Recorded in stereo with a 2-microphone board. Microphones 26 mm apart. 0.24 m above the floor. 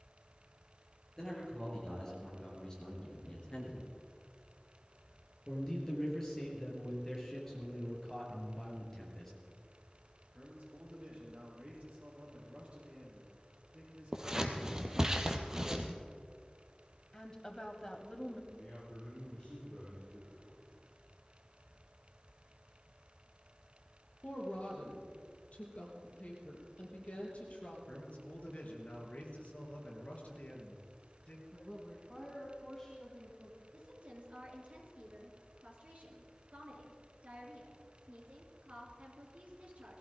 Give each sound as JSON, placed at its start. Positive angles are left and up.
{"t": 1.2, "sound": "a man speaking", "side_deg": 15, "distance_m": 6.0}
{"t": 5.5, "sound": "a man speaking", "side_deg": 15, "distance_m": 5.5}
{"t": 10.3, "sound": "a man speaking", "side_deg": -45, "distance_m": 6.5}
{"t": 14.1, "sound": "scissors", "side_deg": -20, "distance_m": 1.6}
{"t": 17.1, "sound": "a woman speaking", "side_deg": 15, "distance_m": 1.5}
{"t": 18.5, "sound": "a man speaking", "side_deg": 35, "distance_m": 7.0}
{"t": 24.2, "sound": "a woman speaking", "side_deg": 55, "distance_m": 4.5}
{"t": 27.9, "sound": "a man speaking", "side_deg": 55, "distance_m": 3.5}
{"t": 31.5, "sound": "a woman speaking", "side_deg": 10, "distance_m": 2.5}
{"t": 33.7, "sound": "a woman speaking", "side_deg": -55, "distance_m": 4.0}